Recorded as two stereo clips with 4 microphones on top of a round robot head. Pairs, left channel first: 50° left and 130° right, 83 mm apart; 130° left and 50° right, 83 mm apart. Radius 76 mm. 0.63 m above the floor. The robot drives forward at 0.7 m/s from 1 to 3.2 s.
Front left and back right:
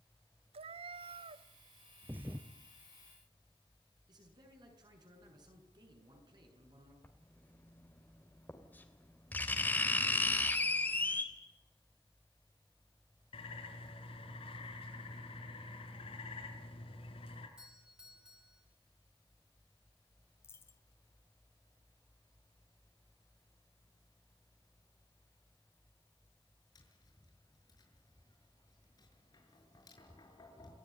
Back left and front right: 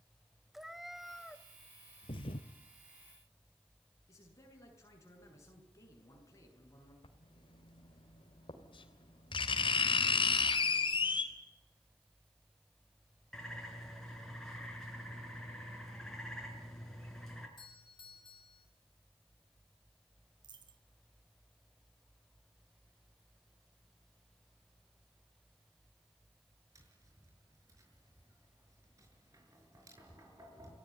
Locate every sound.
0.5 s a cat meowing: 135° right, 0.7 m; by 1.5 s 150° right, 1.0 m
2.0 s a thud: 155° left, 1.7 m; by 2.5 s 160° left, 2.0 m
4.1 s a man speaking: 175° right, 7.5 m
7.0 s writing: 115° left, 3.5 m
13.3 s a bird: 45° left, 6.5 m
17.6 s a doorbell: 150° left, 5.5 m
20.4 s a dropped coin: 15° right, 2.5 m
26.8 s tapping: 5° left, 6.5 m